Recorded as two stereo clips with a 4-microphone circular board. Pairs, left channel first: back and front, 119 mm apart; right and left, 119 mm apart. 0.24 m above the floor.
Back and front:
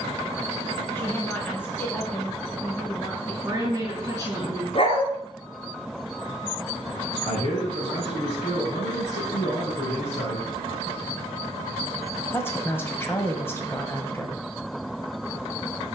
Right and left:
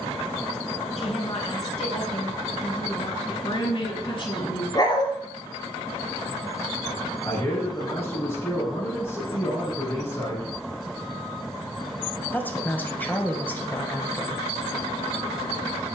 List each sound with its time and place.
0.9 s a woman speaking: 110° right, 3 m
3.4 s a woman speaking: 55° right, 3 m
4.8 s a dog barking: 145° right, 1.2 m
7.2 s a man speaking: 155° right, 2.5 m
12.3 s a woman speaking: 140° right, 1.0 m